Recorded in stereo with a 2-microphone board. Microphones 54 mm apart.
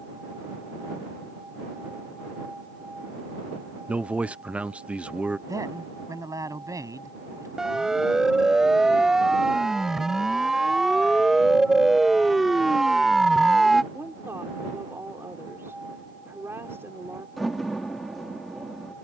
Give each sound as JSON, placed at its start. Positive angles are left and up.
{"t": 3.9, "sound": "a man speaking", "side_deg": -20}
{"t": 5.5, "sound": "a man speaking", "side_deg": -80}
{"t": 7.6, "sound": "a siren", "side_deg": -10}
{"t": 13.9, "sound": "a woman speaking", "side_deg": -45}
{"t": 17.4, "sound": "a door slam", "side_deg": 0}